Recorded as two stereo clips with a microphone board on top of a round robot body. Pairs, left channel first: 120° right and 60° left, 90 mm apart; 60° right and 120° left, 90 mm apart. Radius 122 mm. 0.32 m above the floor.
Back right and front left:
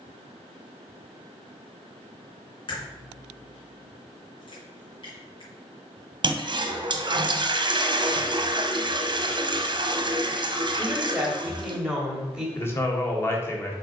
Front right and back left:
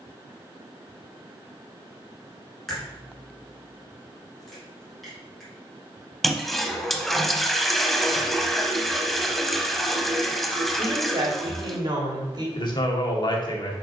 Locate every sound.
2.7 s a crack: 145° right, 3 m
6.2 s a toilet flushing: 30° left, 0.8 m
10.8 s a woman speaking: 140° left, 2.5 m
12.6 s a man speaking: 65° right, 1.7 m